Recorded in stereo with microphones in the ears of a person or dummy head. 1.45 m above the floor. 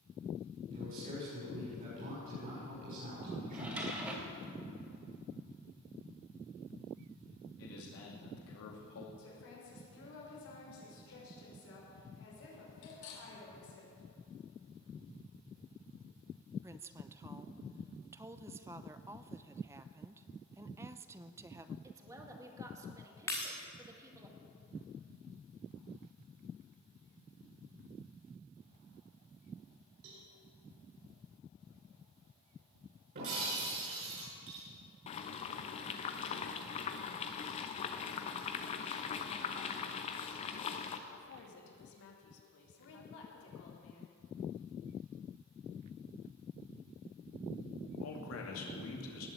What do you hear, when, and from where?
0.7 s a man speaking: 50° right (ahead or behind), 6 m
3.5 s a drawer: 5° right (ahead or behind), 2.5 m
7.6 s a man speaking: 75° left (ahead or behind), 2 m
9.2 s a woman speaking: 70° left (ahead or behind), 5.5 m
12.8 s cutlery clinking: 75° left (ahead or behind), 4 m
16.6 s a woman speaking: 15° right (ahead or behind), 0.7 m
21.8 s a woman speaking: 15° right (ahead or behind), 2 m
23.3 s breaking glass: 10° left (ahead or behind), 1.2 m
30.0 s a cowbell: 75° right (ahead or behind), 3.5 m
33.1 s breaking glass: 50° right (ahead or behind), 6 m
35.1 s boiling: 30° left (ahead or behind), 0.8 m
41.1 s a woman speaking: 70° left (ahead or behind), 2 m
42.8 s a woman speaking: 80° left, 3.5 m
48.0 s a man speaking: 85° left, 2.5 m